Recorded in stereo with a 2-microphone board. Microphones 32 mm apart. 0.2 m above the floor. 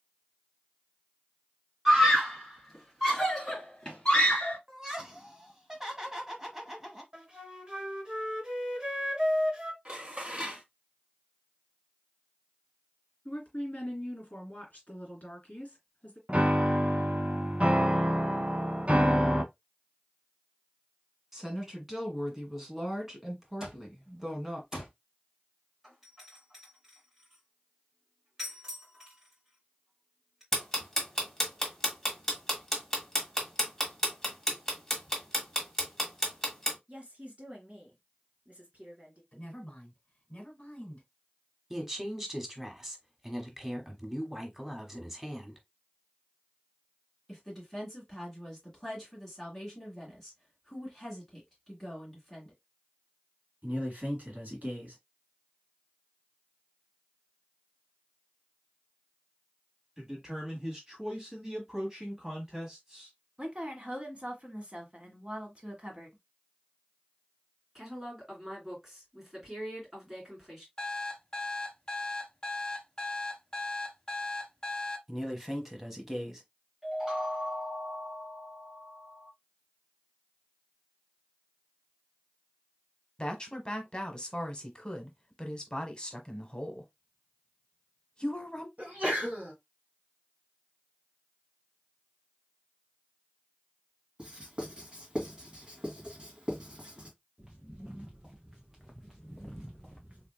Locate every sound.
1.9 s a scream: 15° right (ahead or behind), 3 m; by 4.6 s 30° left (ahead or behind), 2 m
4.7 s laughter: 20° right (ahead or behind), 1.0 m
7.1 s a flute: 30° right (ahead or behind), 1.6 m
9.8 s dishes clattering: 35° right (ahead or behind), 1.1 m
13.2 s a woman speaking: 45° left (ahead or behind), 2.5 m
16.3 s a piano: 45° right (ahead or behind), 0.7 m
21.3 s a woman speaking: 10° right (ahead or behind), 1.7 m
23.6 s an alarm clock: 15° right (ahead or behind), 2.5 m
25.8 s a doorbell: 15° right (ahead or behind), 3 m
30.5 s ticking: 10° left (ahead or behind), 1.6 m
36.9 s a woman speaking: 45° right (ahead or behind), 2 m
39.3 s a woman speaking: 30° left (ahead or behind), 2.5 m
41.7 s a woman speaking: 15° right (ahead or behind), 1.2 m
47.3 s a woman speaking: 5° left (ahead or behind), 3 m
53.6 s a man speaking: 55° right (ahead or behind), 2.5 m
60.0 s a man speaking: 20° right (ahead or behind), 1.7 m
63.4 s a woman speaking: 40° right (ahead or behind), 1.4 m
67.8 s a woman speaking: 10° right (ahead or behind), 3 m
70.8 s an alarm clock: 20° left (ahead or behind), 0.8 m
75.1 s a man speaking: 15° right (ahead or behind), 1.0 m
76.8 s a chime: 25° right (ahead or behind), 1.8 m
83.2 s a woman speaking: 25° left (ahead or behind), 1.0 m
88.8 s a sneeze: 45° right (ahead or behind), 2.5 m
94.2 s writing: 35° right (ahead or behind), 1.8 m
97.4 s footsteps: 35° right (ahead or behind), 2 m; by 100.0 s 25° left (ahead or behind), 1.0 m
99.0 s footsteps: 5° right (ahead or behind), 1.8 m; by 100.3 s 50° right (ahead or behind), 1.1 m